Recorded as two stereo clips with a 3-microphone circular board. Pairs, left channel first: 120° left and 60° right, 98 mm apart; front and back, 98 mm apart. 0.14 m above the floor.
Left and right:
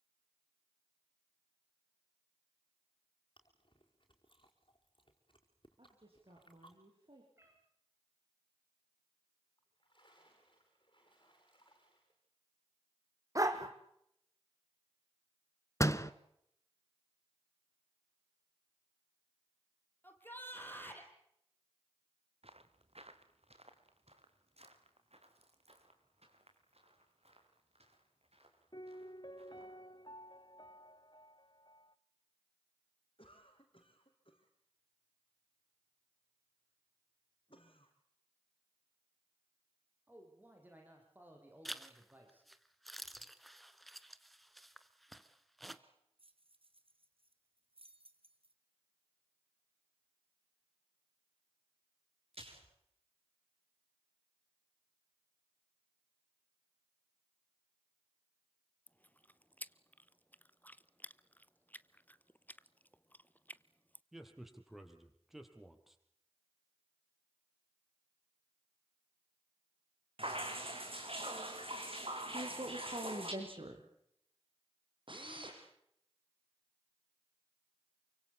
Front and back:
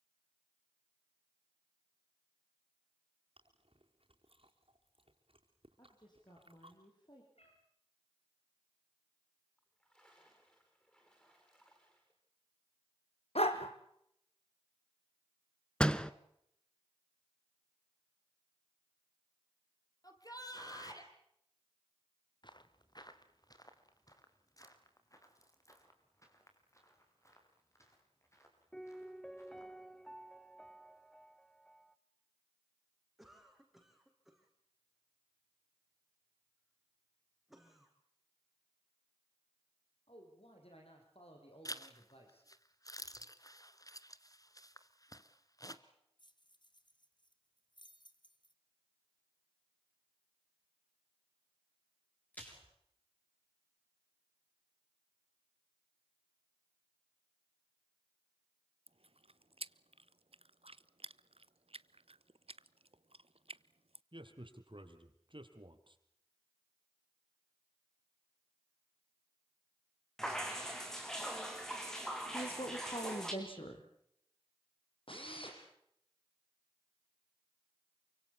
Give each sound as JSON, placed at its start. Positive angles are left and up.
{"t": 3.4, "sound": "chewing", "azimuth_deg": 155, "distance_m": 5.0}
{"t": 5.8, "sound": "a woman speaking", "azimuth_deg": -45, "distance_m": 6.0}
{"t": 7.4, "sound": "a cat meowing", "azimuth_deg": 5, "distance_m": 8.5}
{"t": 9.6, "sound": "a splash", "azimuth_deg": 80, "distance_m": 9.5}
{"t": 13.3, "sound": "a dog barking", "azimuth_deg": -5, "distance_m": 2.5}
{"t": 15.8, "sound": "a door slam", "azimuth_deg": 75, "distance_m": 0.9}
{"t": 20.0, "sound": "a shout", "azimuth_deg": 50, "distance_m": 5.0}
{"t": 22.4, "sound": "footsteps", "azimuth_deg": -45, "distance_m": 2.0}
{"t": 28.7, "sound": "a piano", "azimuth_deg": 80, "distance_m": 0.7}
{"t": 33.2, "sound": "a cough", "azimuth_deg": 90, "distance_m": 5.5}
{"t": 40.1, "sound": "a man speaking", "azimuth_deg": 10, "distance_m": 7.0}
{"t": 41.6, "sound": "a zipper", "azimuth_deg": 30, "distance_m": 1.4}
{"t": 46.2, "sound": "keys jangling", "azimuth_deg": -40, "distance_m": 2.5}
{"t": 52.3, "sound": "a splash", "azimuth_deg": -75, "distance_m": 8.0}
{"t": 58.9, "sound": "chewing", "azimuth_deg": -170, "distance_m": 0.6}
{"t": 64.1, "sound": "a man speaking", "azimuth_deg": -145, "distance_m": 4.0}
{"t": 70.2, "sound": "dripping", "azimuth_deg": -85, "distance_m": 4.0}
{"t": 72.3, "sound": "a woman speaking", "azimuth_deg": -30, "distance_m": 6.0}
{"t": 75.1, "sound": "a drill", "azimuth_deg": -30, "distance_m": 6.0}